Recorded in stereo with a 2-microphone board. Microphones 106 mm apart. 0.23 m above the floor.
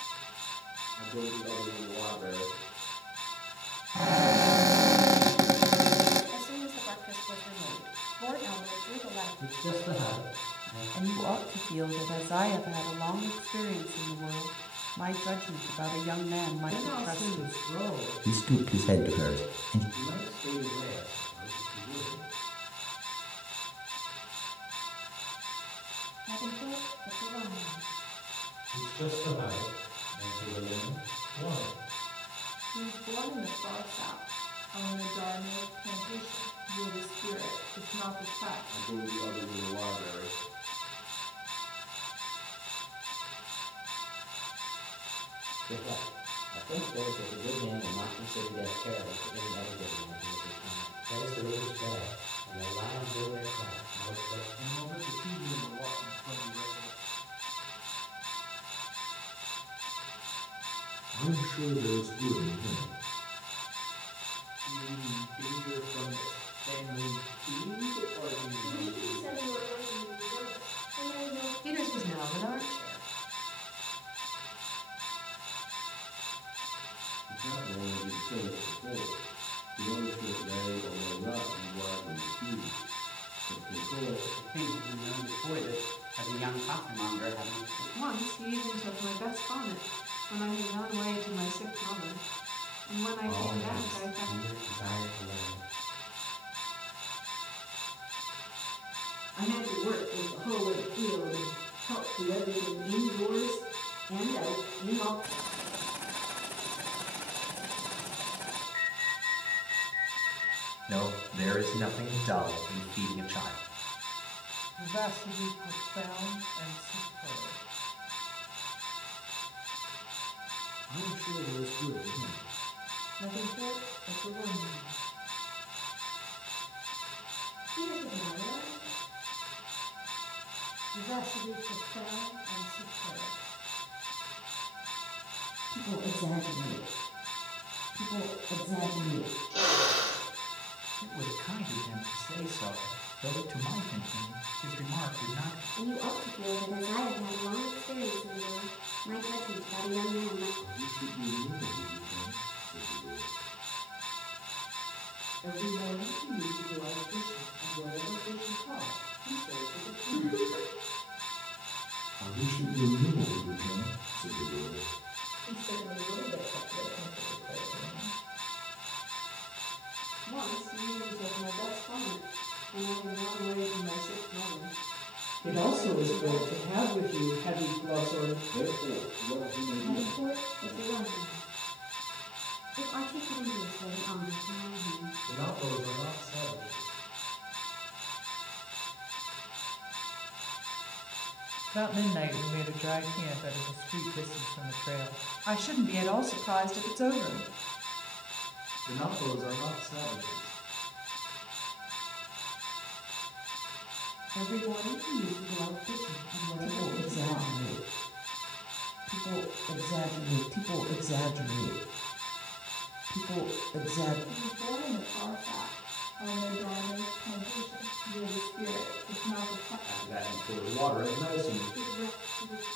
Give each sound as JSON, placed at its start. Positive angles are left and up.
{"t": 1.0, "sound": "a man speaking", "side_deg": -40, "distance_m": 3.5}
{"t": 4.0, "sound": "a cupboard door", "side_deg": -30, "distance_m": 0.6}
{"t": 6.3, "sound": "a woman speaking", "side_deg": 0, "distance_m": 1.5}
{"t": 9.4, "sound": "a man speaking", "side_deg": 55, "distance_m": 1.9}
{"t": 10.9, "sound": "a woman speaking", "side_deg": -15, "distance_m": 1.0}
{"t": 16.7, "sound": "a woman speaking", "side_deg": 15, "distance_m": 2.5}
{"t": 18.2, "sound": "a man speaking", "side_deg": 20, "distance_m": 1.0}
{"t": 19.9, "sound": "a man speaking", "side_deg": -40, "distance_m": 4.5}
{"t": 26.3, "sound": "a woman speaking", "side_deg": -45, "distance_m": 1.7}
{"t": 28.7, "sound": "a man speaking", "side_deg": 75, "distance_m": 6.0}
{"t": 32.7, "sound": "a woman speaking", "side_deg": -35, "distance_m": 2.0}
{"t": 38.7, "sound": "a man speaking", "side_deg": -15, "distance_m": 4.0}
{"t": 45.7, "sound": "a man speaking", "side_deg": -75, "distance_m": 4.5}
{"t": 51.1, "sound": "a man speaking", "side_deg": -60, "distance_m": 6.5}
{"t": 54.6, "sound": "a man speaking", "side_deg": 20, "distance_m": 2.5}
{"t": 61.1, "sound": "a man speaking", "side_deg": 5, "distance_m": 2.5}
{"t": 64.7, "sound": "a man speaking", "side_deg": -65, "distance_m": 4.5}
{"t": 68.6, "sound": "a woman speaking", "side_deg": -15, "distance_m": 5.0}
{"t": 71.6, "sound": "a woman speaking", "side_deg": 5, "distance_m": 1.9}
{"t": 77.3, "sound": "a man speaking", "side_deg": 50, "distance_m": 3.0}
{"t": 84.2, "sound": "a man speaking", "side_deg": -25, "distance_m": 1.6}
{"t": 88.0, "sound": "a woman speaking", "side_deg": 5, "distance_m": 1.9}
{"t": 93.3, "sound": "a man speaking", "side_deg": 40, "distance_m": 6.0}
{"t": 99.4, "sound": "a woman speaking", "side_deg": 5, "distance_m": 3.5}
{"t": 105.2, "sound": "typing on a keyboard", "side_deg": -20, "distance_m": 1.8}
{"t": 108.7, "sound": "an alarm", "side_deg": 40, "distance_m": 5.0}
{"t": 110.9, "sound": "a man speaking", "side_deg": -15, "distance_m": 1.8}
{"t": 114.8, "sound": "a man speaking", "side_deg": 20, "distance_m": 1.2}
{"t": 120.9, "sound": "a man speaking", "side_deg": -55, "distance_m": 1.9}
{"t": 123.2, "sound": "a woman speaking", "side_deg": -45, "distance_m": 4.0}
{"t": 127.8, "sound": "a woman speaking", "side_deg": 55, "distance_m": 3.0}
{"t": 130.9, "sound": "a man speaking", "side_deg": 35, "distance_m": 2.5}
{"t": 135.7, "sound": "a woman speaking", "side_deg": 45, "distance_m": 1.9}
{"t": 139.5, "sound": "a drill", "side_deg": -75, "distance_m": 5.5}
{"t": 141.0, "sound": "a man speaking", "side_deg": 0, "distance_m": 1.8}
{"t": 145.8, "sound": "a woman speaking", "side_deg": 5, "distance_m": 4.0}
{"t": 150.6, "sound": "a man speaking", "side_deg": -20, "distance_m": 5.0}
{"t": 155.4, "sound": "a woman speaking", "side_deg": 30, "distance_m": 6.0}
{"t": 160.1, "sound": "laughter", "side_deg": 55, "distance_m": 2.5}
{"t": 162.2, "sound": "a man speaking", "side_deg": -75, "distance_m": 5.0}
{"t": 165.5, "sound": "a woman speaking", "side_deg": -50, "distance_m": 6.5}
{"t": 170.3, "sound": "a woman speaking", "side_deg": 35, "distance_m": 4.5}
{"t": 175.4, "sound": "a woman speaking", "side_deg": -70, "distance_m": 5.0}
{"t": 178.5, "sound": "a man speaking", "side_deg": -20, "distance_m": 5.0}
{"t": 179.8, "sound": "a woman speaking", "side_deg": -40, "distance_m": 5.0}
{"t": 182.8, "sound": "a woman speaking", "side_deg": -25, "distance_m": 2.0}
{"t": 185.3, "sound": "a man speaking", "side_deg": -30, "distance_m": 6.0}
{"t": 191.7, "sound": "a woman speaking", "side_deg": -20, "distance_m": 1.0}
{"t": 195.5, "sound": "a woman speaking", "side_deg": 0, "distance_m": 1.2}
{"t": 198.9, "sound": "a man speaking", "side_deg": 40, "distance_m": 2.5}
{"t": 204.3, "sound": "a woman speaking", "side_deg": 40, "distance_m": 1.6}
{"t": 206.6, "sound": "a woman speaking", "side_deg": 25, "distance_m": 1.3}
{"t": 210.5, "sound": "a woman speaking", "side_deg": 25, "distance_m": 1.0}
{"t": 214.3, "sound": "a woman speaking", "side_deg": 20, "distance_m": 4.0}
{"t": 219.9, "sound": "a man speaking", "side_deg": 5, "distance_m": 4.0}
{"t": 221.8, "sound": "a woman speaking", "side_deg": 20, "distance_m": 3.5}